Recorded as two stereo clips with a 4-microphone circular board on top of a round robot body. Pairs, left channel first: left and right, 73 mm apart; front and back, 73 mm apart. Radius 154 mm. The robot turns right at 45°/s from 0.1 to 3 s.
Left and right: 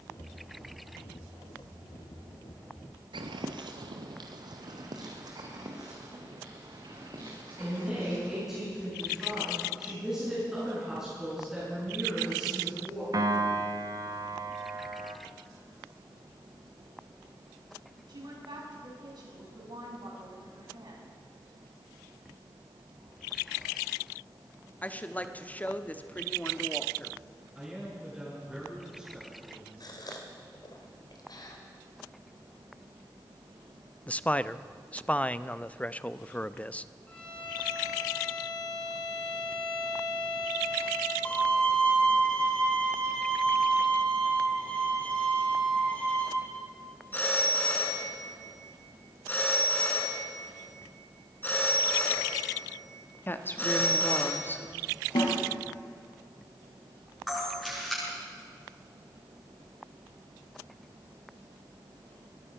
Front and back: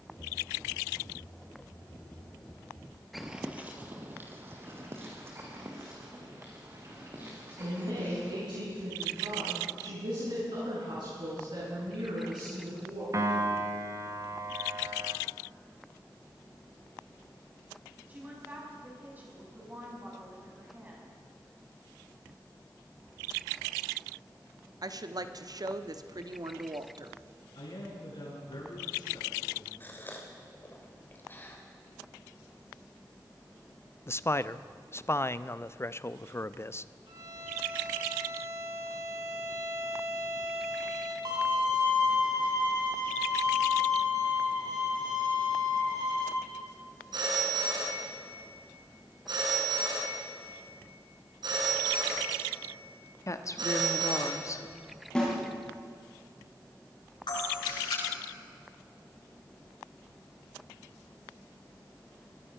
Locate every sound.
3.1 s footsteps: 90° right, 0.8 m; by 8.6 s 125° right, 7.5 m
7.6 s a woman speaking: 170° right, 8 m
13.1 s a piano: 130° right, 1.5 m
18.1 s a woman speaking: 110° right, 6 m
24.8 s a woman speaking: 160° left, 1.3 m
27.6 s a man speaking: 10° right, 9.5 m
29.8 s a gasp: 65° left, 3 m
34.1 s a man speaking: 30° left, 0.7 m
37.1 s a violin: 165° left, 7.5 m
41.2 s a violin: 160° left, 5.5 m
47.1 s a phone ringing: 155° left, 4.5 m
53.3 s a woman speaking: 35° left, 1.7 m
55.1 s a snare drum: 80° left, 9 m
57.3 s a camera shutter: straight ahead, 10 m